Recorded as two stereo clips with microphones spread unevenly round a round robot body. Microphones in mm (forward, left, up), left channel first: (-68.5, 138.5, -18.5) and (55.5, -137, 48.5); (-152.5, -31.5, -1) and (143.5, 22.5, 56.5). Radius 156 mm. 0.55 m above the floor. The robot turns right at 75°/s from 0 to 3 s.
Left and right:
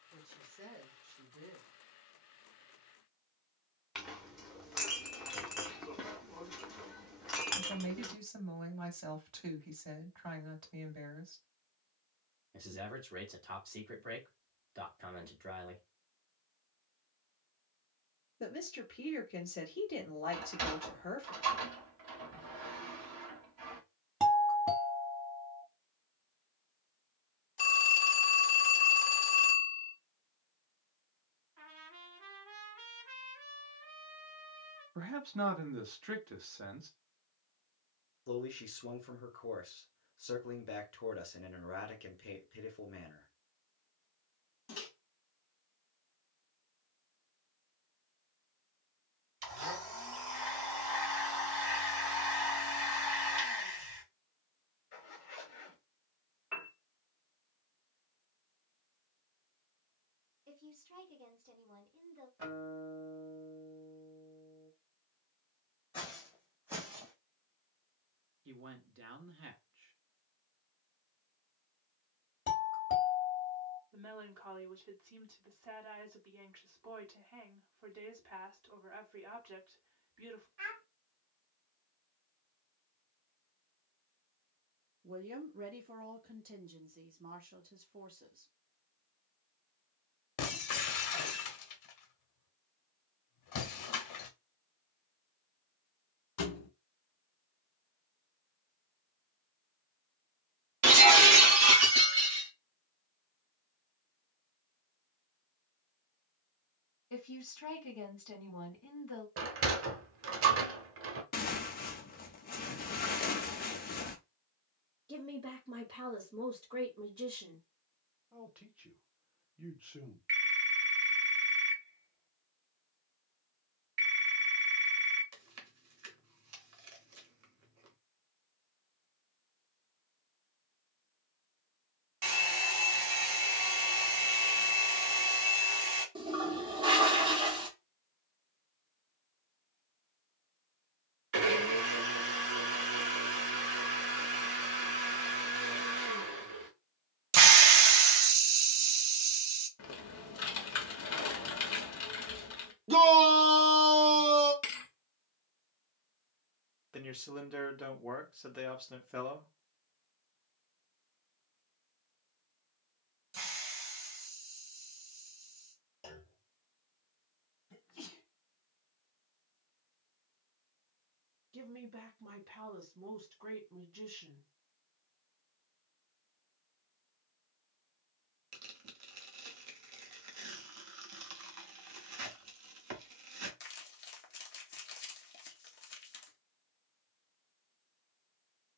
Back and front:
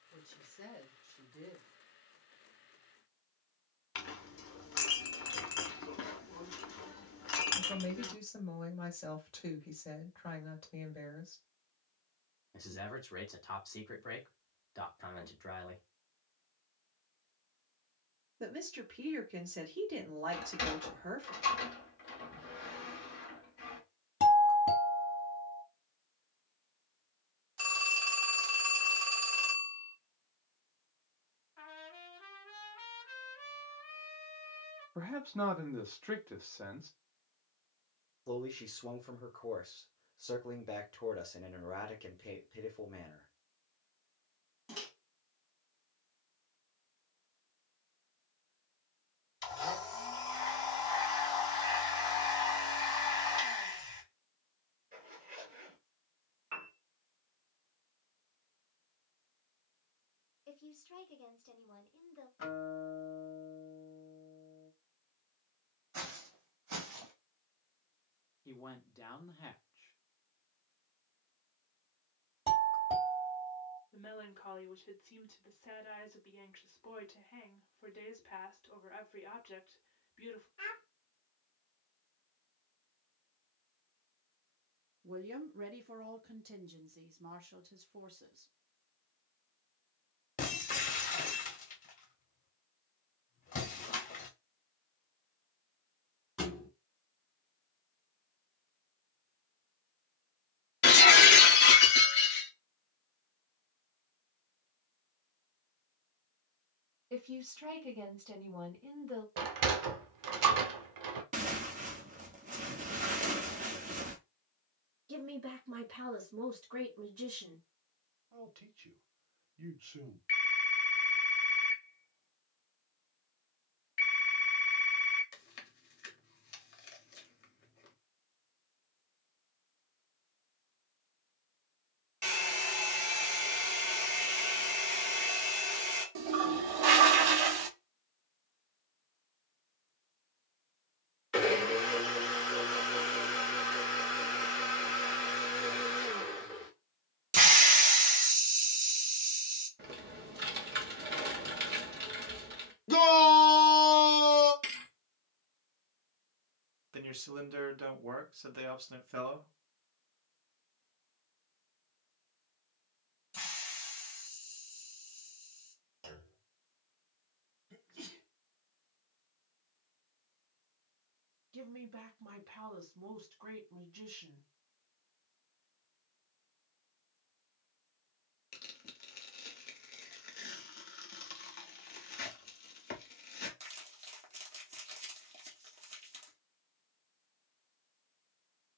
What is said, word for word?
What she said, she did. I shall maybe do some mowing myself too, he said, trying not to be embarrassed. Missus Everts rates a top-secret break, Doc commented dryly. But Mister Peterkin said he didn't like to go to her for... Perhaps not in the strictest sense. Slowly she swung from her course, circling back toward us in an erratic and pitiful manner. If you strike against anyone in the... He went down the hatch. The melancholy which had seemed to the sad eyes of the anxious boy to hang, for days past, over every object, beautiful... William, ready for all contingencies, marshalled his forces. If you strike against anyone in the... Give me back my palace, most great magician. I'll teach you. You'd soon... Go! Then your cylinder don't work, said the obstinate fellow. Give me back my palace, most great magician.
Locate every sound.
0.1 s a woman speaking: 175° right, 1.3 m; by 1.8 s 55° right, 1.3 m
4.0 s a clink: 165° right, 0.8 m
7.5 s a woman speaking: 105° right, 2 m
12.5 s a man speaking: 125° right, 1.4 m
18.4 s a woman speaking: 70° left, 1.6 m
20.3 s a sliding door: 115° right, 1.5 m
24.2 s a doorbell: 165° right, 1.4 m
27.6 s a phone ringing: 50° left, 1.3 m
31.6 s a trumpet: 90° right, 2 m
35.0 s a man speaking: 85° right, 0.7 m
38.3 s a man speaking: 125° left, 0.9 m
44.7 s a microwave: 105° left, 1.4 m
49.4 s a blender: 95° right, 2 m
54.9 s a zipper: 80° left, 1.5 m
56.5 s a piano: 40° left, 1.1 m
60.5 s a woman speaking: 135° right, 2 m
62.4 s a guitar: 125° right, 1.8 m
65.9 s footsteps: 35° left, 1.2 m; by 67.1 s 15° right, 0.9 m
68.5 s a man speaking: 110° right, 0.8 m
72.5 s a doorbell: 85° left, 1.8 m
73.9 s a woman speaking: 115° right, 1.7 m
80.6 s a child speaking: 100° right, 1.9 m
85.0 s a woman speaking: 15° right, 0.8 m
90.4 s breaking glass: 130° left, 0.8 m
96.4 s a thud: 100° left, 1.6 m
100.8 s breaking glass: 110° right, 1.2 m
107.1 s a woman speaking: 95° left, 1.5 m
109.4 s a sliding door: 20° right, 0.6 m
111.3 s tearing paper: 80° left, 0.7 m
115.1 s a woman speaking: 15° left, 1.2 m
118.3 s a man speaking: 25° left, 1.1 m
120.3 s a phone ringing: 125° right, 1.5 m
125.3 s chewing: 110° right, 1.0 m
132.2 s a hair dryer: 60° right, 1.2 m
136.2 s a toilet flushing: 15° left, 0.6 m
141.3 s a blender: 85° right, 2 m
147.3 s a hiss: 60° right, 0.6 m
149.8 s typing on a keyboard: 75° left, 1.0 m
152.9 s a shout: 145° right, 1.0 m
154.6 s a thud: 65° left, 0.9 m
156.9 s a man speaking: 35° left, 0.8 m
163.3 s a hiss: 85° right, 1.5 m
166.0 s a clunk: 50° left, 1.4 m
167.7 s a sneeze: 65° left, 1.7 m
171.5 s a woman speaking: straight ahead, 1.1 m
178.5 s tearing paper: 115° right, 0.9 m
183.6 s crumpling: 85° left, 0.9 m